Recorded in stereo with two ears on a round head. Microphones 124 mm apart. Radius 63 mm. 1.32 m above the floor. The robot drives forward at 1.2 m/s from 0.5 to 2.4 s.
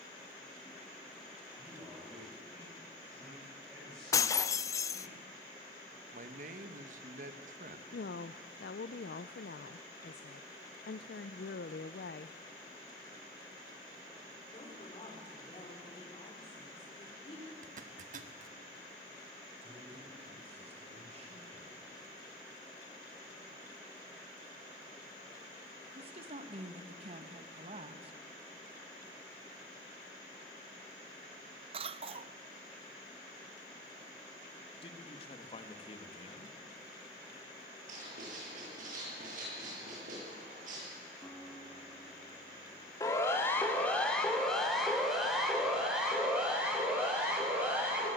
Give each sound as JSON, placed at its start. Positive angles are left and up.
{"t": 1.6, "sound": "a man speaking", "side_deg": 5, "distance_m": 6.0}
{"t": 4.1, "sound": "breaking glass", "side_deg": 25, "distance_m": 0.5}
{"t": 6.1, "sound": "a man speaking", "side_deg": -60, "distance_m": 1.3}
{"t": 7.9, "sound": "a woman speaking", "side_deg": 80, "distance_m": 0.6}
{"t": 14.5, "sound": "a woman speaking", "side_deg": 35, "distance_m": 5.0}
{"t": 17.6, "sound": "a zipper", "side_deg": -60, "distance_m": 1.6}
{"t": 19.6, "sound": "a man speaking", "side_deg": -45, "distance_m": 4.5}
{"t": 25.9, "sound": "a woman speaking", "side_deg": -45, "distance_m": 1.8}
{"t": 31.7, "sound": "a cough", "side_deg": -40, "distance_m": 0.7}
{"t": 34.8, "sound": "a man speaking", "side_deg": 40, "distance_m": 2.0}
{"t": 37.9, "sound": "writing", "side_deg": -65, "distance_m": 9.5}
{"t": 41.2, "sound": "a guitar", "side_deg": 10, "distance_m": 2.5}
{"t": 43.0, "sound": "a siren", "side_deg": 25, "distance_m": 2.5}